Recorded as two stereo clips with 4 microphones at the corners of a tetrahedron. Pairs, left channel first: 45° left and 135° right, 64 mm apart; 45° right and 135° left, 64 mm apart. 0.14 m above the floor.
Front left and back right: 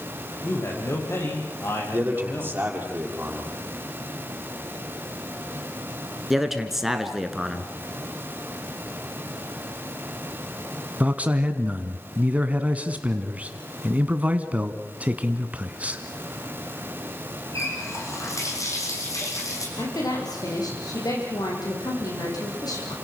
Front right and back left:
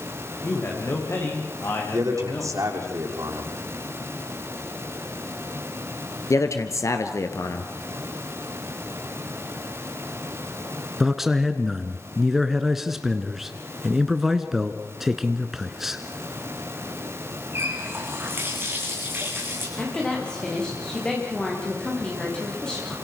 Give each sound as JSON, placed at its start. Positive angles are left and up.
{"t": 0.2, "sound": "a man speaking", "azimuth_deg": 0, "distance_m": 8.0}
{"t": 1.9, "sound": "a man speaking", "azimuth_deg": 165, "distance_m": 5.5}
{"t": 6.3, "sound": "a man speaking", "azimuth_deg": -50, "distance_m": 1.8}
{"t": 11.0, "sound": "a man speaking", "azimuth_deg": -145, "distance_m": 1.1}
{"t": 17.5, "sound": "a running tap", "azimuth_deg": 80, "distance_m": 6.0}
{"t": 19.8, "sound": "a woman speaking", "azimuth_deg": 30, "distance_m": 8.5}